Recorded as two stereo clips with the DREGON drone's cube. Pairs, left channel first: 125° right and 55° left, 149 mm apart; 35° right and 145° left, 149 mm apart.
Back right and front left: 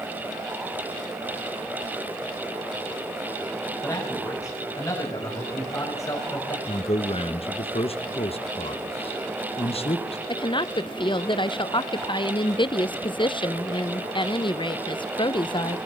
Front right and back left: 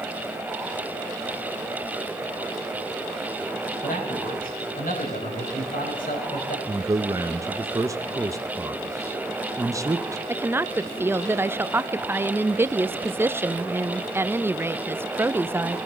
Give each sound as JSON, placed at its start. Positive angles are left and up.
{"t": 3.8, "sound": "a man speaking", "azimuth_deg": -55, "distance_m": 6.5}
{"t": 6.7, "sound": "a man speaking", "azimuth_deg": -150, "distance_m": 0.8}
{"t": 10.3, "sound": "a woman speaking", "azimuth_deg": -150, "distance_m": 0.5}